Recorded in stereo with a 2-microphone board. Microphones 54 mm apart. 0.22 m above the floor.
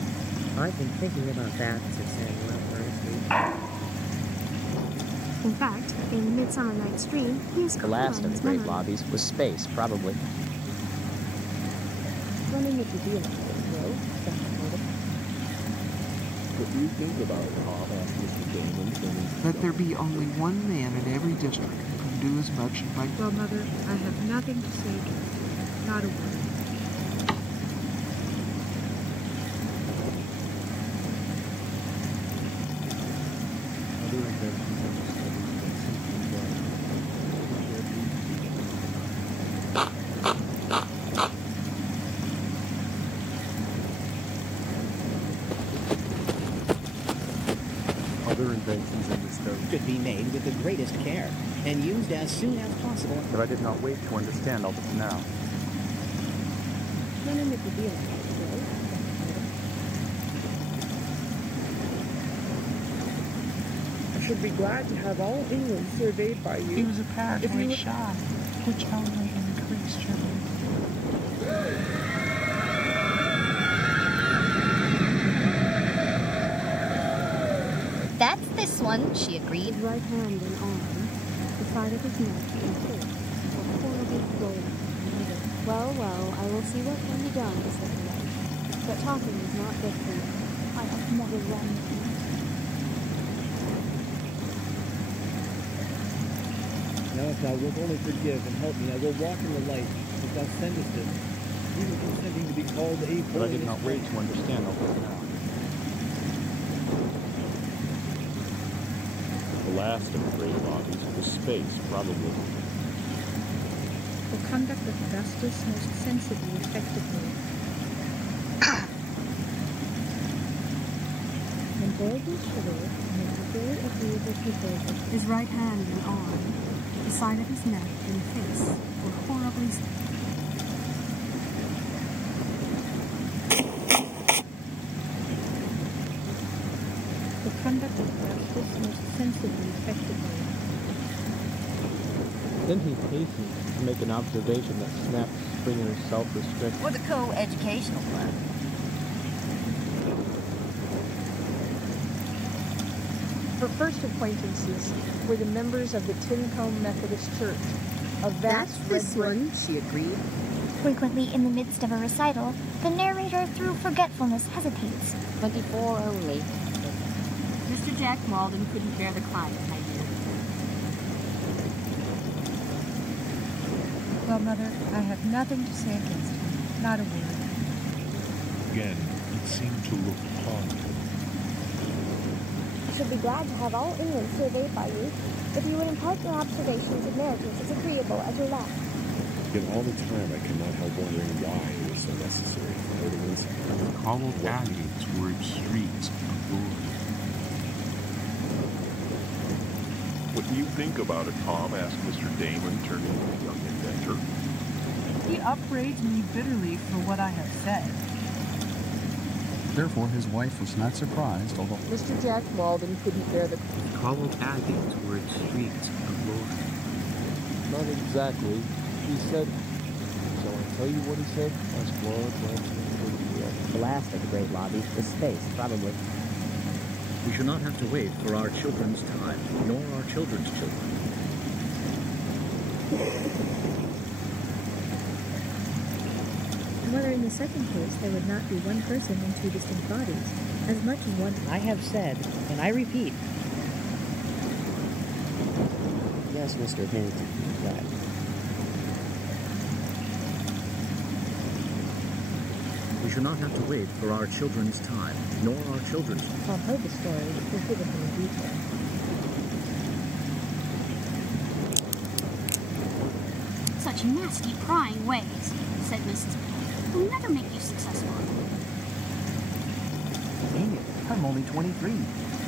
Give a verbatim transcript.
I've been thinking about that, said Samuel earnestly. In fact, in Midsummer Night's Dream, here's the last of the great lobbies was space, probably. Running into the road, What do you think about it, Tom? Asked Mister Damon. Let there be only one man in every district who can do as much as my... Well, Mother, I have nothing to say to you. Not a word. Other inventions in this stove could be made with the greatest care and used as soon as possible. But I did not wait to understand all this now. I should be glad to have all of England surveyed by you. He was a paranoid shot, which only increased your weight. That's this one, she agreed. His right hand and arm, the side of his neck and face, were horribly swollen. Well, well, I will see what can be done, said the wife. But talking is not good for you. I have never run with you. Now if thou wilt only forgive and help me, I will walk in the light as thou sendest it, even consenting to be called a holy. But I did not wait to understand all this now. The last of the great lobbies was space, probably. Will conduct Augustus most sensibly, effectively. And boldly chivalry and a very agreeable proposal. His right hand and arm, the side of his neck and face were horribly... Will conduct Augustus most sensibly, effectively. Then he hastened to make an observation that snapped Springer's self-restriction. For the co-educational club. Her first acquaintances were the members of the Tincombe Methodist Church. A vast That's this one, she agreed. Frequently in the midst of a recital, the narrator through forgetfulness hesitates. Twenty-four only. Mister Jack Malden couldn't bear the climate, my dear. Well, Mother, I have nothing to say against him. Not a word. Again, it seemed to look upon him. I should be glad to have all England surveyed by you, if you would impart your observations and narratives as agreeable as your last. Yet all the time I cannot help wondering why it was so necessary for her to listen. The cobbled alleys were streets of glory. What do you think about it, Tom? Asked Mister Damon, turning to the young inventor. He upbraids me bitterly for what I have said. Therefore, his wife was not surprised, although Mister Jack Malden couldn't bear the cobbled alleys were streets of glory. Not exactly. He said, shall I tell you what he said? Asked Laura, the last of the great lobbies was space, probably. We shall not have to wait for our children's time, nor our children's children. Whether in the second case there would not be one person in two distinct bodies, as much as one... I have said, and I repeat. Yes, Mister Hinton, right. We shall not have to wait for our children's time, nor our children's... I'll heard the story, we'll give it in detail. Such nasty, prying ways, said Missus P. will never make you successful. Dang it, I'm only twenty-three.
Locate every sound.
0.6 s a man speaking: 45° left (ahead or behind)
3.3 s a clunk: 25° left (ahead or behind)
5.4 s a woman speaking: 60° right (ahead or behind)
7.8 s a man speaking: 15° right (ahead or behind)
12.5 s a woman speaking: 65° right (ahead or behind)
16.6 s a man speaking: 70° right (ahead or behind)
19.4 s a woman speaking: 25° left (ahead or behind)
23.2 s a woman speaking: 20° right (ahead or behind)
27.3 s a cupboard door: 5° right (ahead or behind)
34.0 s a man speaking: 5° left (ahead or behind)
39.8 s a clap: 10° right (ahead or behind)
45.5 s running footsteps: 25° left (ahead or behind); by 49.2 s 15° right (ahead or behind)
48.2 s a man speaking: 80° right
49.7 s a man speaking: 5° right (ahead or behind)
53.3 s a man speaking: 85° right
57.2 s a woman speaking: 10° left (ahead or behind)
64.2 s a woman speaking: 55° right (ahead or behind)
66.8 s a woman speaking: 20° right (ahead or behind)
71.4 s a scream: 15° right (ahead or behind)
78.2 s a woman speaking: 15° right (ahead or behind)
79.7 s a woman speaking: 65° right (ahead or behind)
85.7 s a woman speaking: 10° right (ahead or behind)
90.8 s a woman speaking: 80° right
97.1 s a man speaking: 35° left (ahead or behind)
103.3 s a man speaking: 25° left (ahead or behind)
109.7 s a man speaking: 40° right (ahead or behind)
114.3 s a woman speaking: 10° left (ahead or behind)
118.6 s a cough: 5° right (ahead or behind)
121.8 s a woman speaking: 25° left (ahead or behind)
125.1 s a woman speaking: 45° left (ahead or behind)
133.5 s chopping: 45° right (ahead or behind)
137.4 s a woman speaking: 25° right (ahead or behind)
142.7 s a man speaking: 10° right (ahead or behind)
146.8 s a woman speaking: 5° right (ahead or behind)
153.6 s a woman speaking: 15° right (ahead or behind)
158.5 s a woman speaking: 65° left (ahead or behind)
160.8 s a woman speaking: 20° left (ahead or behind)
165.4 s a woman speaking: 20° right (ahead or behind)
167.7 s a woman speaking: 40° right (ahead or behind)
174.3 s a woman speaking: centre (ahead or behind)
178.7 s a man speaking: 20° left (ahead or behind)
182.9 s a woman speaking: 65° right (ahead or behind)
189.5 s a man speaking: 45° right (ahead or behind)
193.8 s a man speaking: 5° right (ahead or behind)
200.3 s a man speaking: 25° right (ahead or behind)
205.3 s a woman speaking: 25° left (ahead or behind)
209.7 s a man speaking: 5° left (ahead or behind)
211.9 s a woman speaking: 85° right
213.8 s a man speaking: 35° right (ahead or behind)
217.7 s a man speaking: 25° right (ahead or behind)
223.7 s a man speaking: 45° right (ahead or behind)
227.2 s a man speaking: 40° right (ahead or behind)
232.8 s a cough: 70° right (ahead or behind)
236.8 s a woman speaking: 45° right (ahead or behind)
241.5 s a man speaking: 5° right (ahead or behind)
246.3 s a man speaking: 70° right (ahead or behind)
253.0 s a man speaking: 65° right (ahead or behind)
256.4 s a woman speaking: 85° right
261.7 s a crack: 75° right (ahead or behind)
263.8 s a woman speaking: 15° right (ahead or behind)
270.6 s a man speaking: 20° right (ahead or behind)